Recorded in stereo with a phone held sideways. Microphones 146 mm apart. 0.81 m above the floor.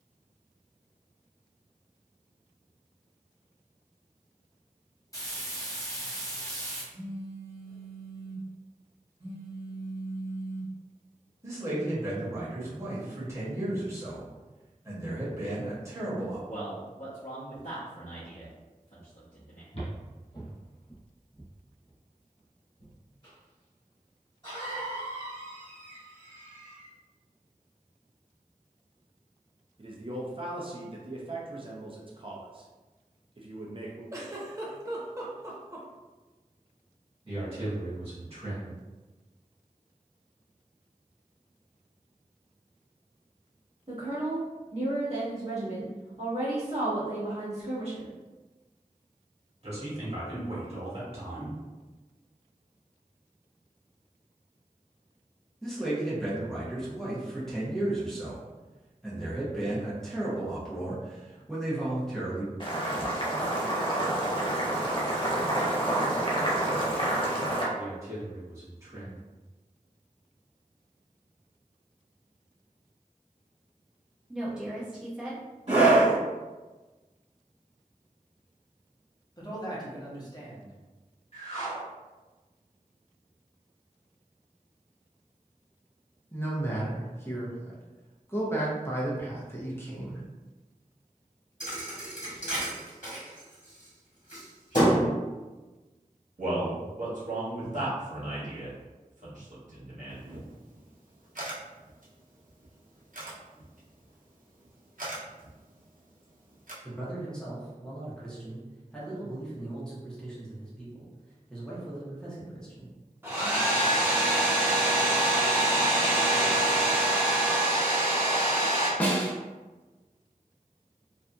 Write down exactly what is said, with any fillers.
This lady had been the writer's wife for ten years or so, and there had been a terrible up. Well, what's wrong with that for an idea? Funch looked into me. It is the old fallacy that the effect resembles its cause. If you would make... The artillery was in trim. The colonel, nearer than his regiment, already saw what lay behind the skirmisher. Does he think I can wait all that time? This lady had been the writer's wife for ten years or so, and there had been a terrible uproar when they voluntarily... The artillery was in trim. No, dearest, he said. But all that you can understand. No matter, he replied. Go back by the path that you came. Well, what's wrong with that for an idea? Funch looked in demand. The brother himself, while not a Christian, had little belief in the old superstitions of his people. His wife was a professing Christian.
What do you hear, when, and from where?
5.1 s frying: 25° left (ahead or behind), 0.8 m
6.9 s a phone buzzing: 35° right (ahead or behind), 1.4 m
11.4 s a man speaking: 20° right (ahead or behind), 1.0 m
16.5 s a man speaking: 55° left (ahead or behind), 0.7 m
19.7 s footsteps: 45° left (ahead or behind), 1.1 m; by 22.9 s 50° right (ahead or behind), 1.3 m
23.2 s a cough: 35° left (ahead or behind), 1.1 m
29.8 s a man speaking: 35° right (ahead or behind), 0.5 m
34.1 s a giggle: 20° right (ahead or behind), 0.5 m
37.2 s a man speaking: 40° right (ahead or behind), 1.5 m
43.9 s a woman speaking: 45° right (ahead or behind), 1.3 m
49.6 s a man speaking: 45° right (ahead or behind), 1.4 m
55.6 s a man speaking: 5° left (ahead or behind), 0.6 m
62.6 s boiling: 35° left (ahead or behind), 0.6 m
67.8 s a man speaking: 20° right (ahead or behind), 1.0 m
74.3 s a woman speaking: 5° right (ahead or behind), 0.6 m
75.7 s a scream: 45° right (ahead or behind), 1.6 m
79.4 s a man speaking: 30° left (ahead or behind), 0.8 m
81.3 s a whoosh: 45° left (ahead or behind), 1.0 m
86.3 s a man speaking: 20° left (ahead or behind), 0.6 m
91.6 s a thud: 55° left (ahead or behind), 1.1 m
96.4 s a man speaking: 60° right (ahead or behind), 1.1 m
100.1 s a camera shutter: 70° right (ahead or behind), 0.5 m
106.8 s a man speaking: 5° left (ahead or behind), 0.9 m
113.2 s a hair dryer: 15° right (ahead or behind), 0.7 m
119.0 s a snare drum: 10° left (ahead or behind), 0.6 m